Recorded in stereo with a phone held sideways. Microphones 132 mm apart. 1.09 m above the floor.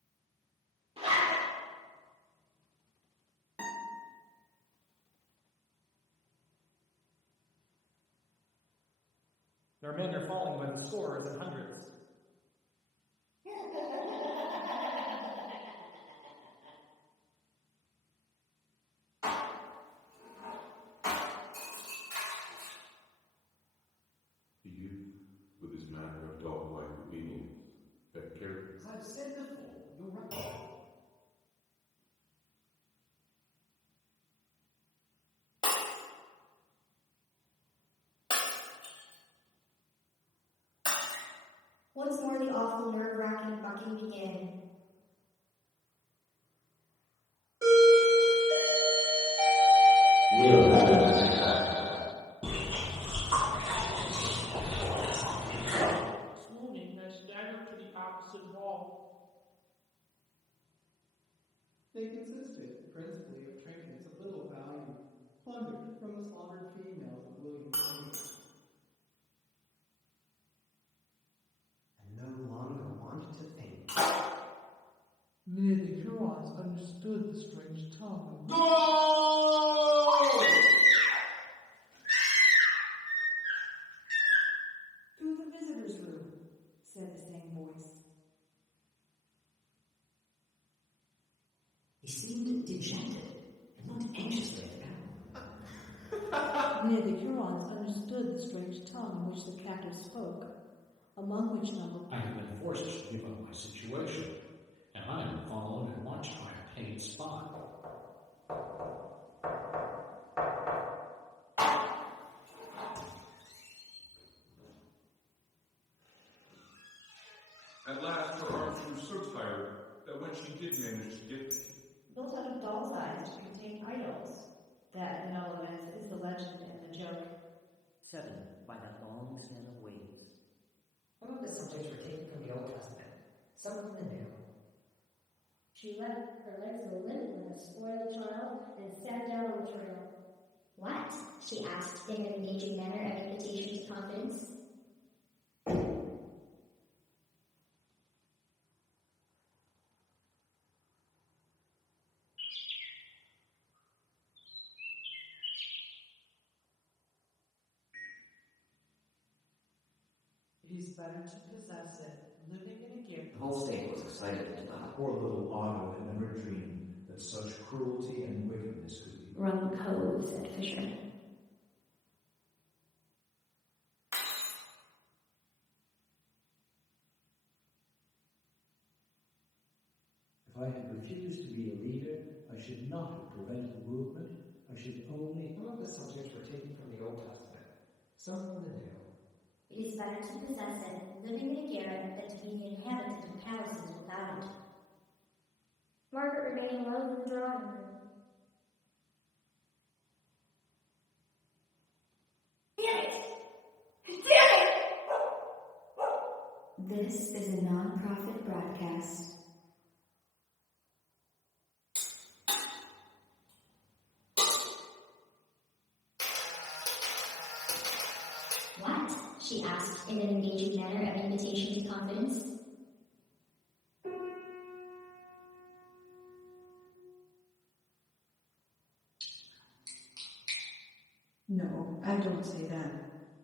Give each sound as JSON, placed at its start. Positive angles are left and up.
{"t": 1.0, "sound": "a zipper", "side_deg": -45, "distance_m": 0.9}
{"t": 3.6, "sound": "a guitar", "side_deg": 10, "distance_m": 0.9}
{"t": 9.8, "sound": "a man speaking", "side_deg": -15, "distance_m": 0.6}
{"t": 13.4, "sound": "laughter", "side_deg": -70, "distance_m": 0.6}
{"t": 19.2, "sound": "dishes clattering", "side_deg": -25, "distance_m": 2.0}
{"t": 24.6, "sound": "a man speaking", "side_deg": 50, "distance_m": 0.8}
{"t": 28.8, "sound": "a man speaking", "side_deg": 30, "distance_m": 0.9}
{"t": 30.3, "sound": "a clunk", "side_deg": -35, "distance_m": 0.8}
{"t": 35.6, "sound": "breaking glass", "side_deg": 35, "distance_m": 0.8}
{"t": 42.0, "sound": "a woman speaking", "side_deg": 55, "distance_m": 1.0}
{"t": 47.6, "sound": "a doorbell", "side_deg": -25, "distance_m": 1.2}
{"t": 52.4, "sound": "chewing", "side_deg": -40, "distance_m": 1.0}
{"t": 56.4, "sound": "a woman speaking", "side_deg": -45, "distance_m": 0.6}
{"t": 61.9, "sound": "a woman speaking", "side_deg": -30, "distance_m": 0.9}
{"t": 67.7, "sound": "breaking glass", "side_deg": -20, "distance_m": 0.6}
{"t": 72.0, "sound": "a man speaking", "side_deg": -30, "distance_m": 1.9}
{"t": 73.9, "sound": "a splash", "side_deg": -10, "distance_m": 1.9}
{"t": 75.5, "sound": "a woman speaking", "side_deg": -40, "distance_m": 0.5}
{"t": 78.5, "sound": "a shout", "side_deg": 45, "distance_m": 1.4}
{"t": 80.0, "sound": "a baby crying", "side_deg": -45, "distance_m": 1.5}
{"t": 85.2, "sound": "a woman speaking", "side_deg": -50, "distance_m": 1.1}
{"t": 92.0, "sound": "a man speaking", "side_deg": -70, "distance_m": 1.4}
{"t": 95.0, "sound": "laughter", "side_deg": 5, "distance_m": 0.6}
{"t": 96.7, "sound": "a woman speaking", "side_deg": 45, "distance_m": 0.5}
{"t": 102.1, "sound": "a man speaking", "side_deg": -55, "distance_m": 0.8}
{"t": 107.5, "sound": "knocking", "side_deg": -5, "distance_m": 1.0}
{"t": 111.6, "sound": "dishes clattering", "side_deg": -25, "distance_m": 1.9}
{"t": 113.0, "sound": "a squeak", "side_deg": 20, "distance_m": 1.0}
{"t": 117.8, "sound": "a man speaking", "side_deg": 5, "distance_m": 1.5}
{"t": 120.7, "sound": "a clink", "side_deg": -65, "distance_m": 1.7}
{"t": 122.1, "sound": "a woman speaking", "side_deg": -50, "distance_m": 0.8}
{"t": 128.0, "sound": "a man speaking", "side_deg": 15, "distance_m": 0.5}
{"t": 131.2, "sound": "a man speaking", "side_deg": -75, "distance_m": 1.7}
{"t": 135.8, "sound": "a woman speaking", "side_deg": -35, "distance_m": 0.8}
{"t": 140.8, "sound": "a woman speaking", "side_deg": -10, "distance_m": 1.1}
{"t": 145.7, "sound": "knocking", "side_deg": -10, "distance_m": 1.7}
{"t": 152.4, "sound": "a bird", "side_deg": 65, "distance_m": 0.6}
{"t": 157.9, "sound": "a microwave", "side_deg": 20, "distance_m": 0.5}
{"t": 160.6, "sound": "a woman speaking", "side_deg": 35, "distance_m": 0.8}
{"t": 163.3, "sound": "a man speaking", "side_deg": -50, "distance_m": 1.2}
{"t": 165.0, "sound": "a man speaking", "side_deg": -45, "distance_m": 1.2}
{"t": 169.3, "sound": "a woman speaking", "side_deg": 10, "distance_m": 0.7}
{"t": 174.1, "sound": "cutlery clinking", "side_deg": -20, "distance_m": 0.6}
{"t": 180.5, "sound": "a man speaking", "side_deg": 20, "distance_m": 1.1}
{"t": 185.6, "sound": "a man speaking", "side_deg": 45, "distance_m": 1.5}
{"t": 189.7, "sound": "a woman speaking", "side_deg": 30, "distance_m": 1.1}
{"t": 196.1, "sound": "a woman speaking", "side_deg": 20, "distance_m": 0.6}
{"t": 202.8, "sound": "a shout", "side_deg": -15, "distance_m": 1.1}
{"t": 205.1, "sound": "a dog barking", "side_deg": -20, "distance_m": 0.9}
{"t": 206.8, "sound": "a woman speaking", "side_deg": 25, "distance_m": 0.6}
{"t": 211.9, "sound": "a crack", "side_deg": -45, "distance_m": 1.2}
{"t": 216.2, "sound": "a camera shutter", "side_deg": 30, "distance_m": 0.9}
{"t": 218.8, "sound": "a woman speaking", "side_deg": -50, "distance_m": 1.9}
{"t": 224.0, "sound": "a piano", "side_deg": -70, "distance_m": 0.8}
{"t": 229.2, "sound": "a splash", "side_deg": -30, "distance_m": 1.0}
{"t": 231.5, "sound": "a woman speaking", "side_deg": 0, "distance_m": 1.6}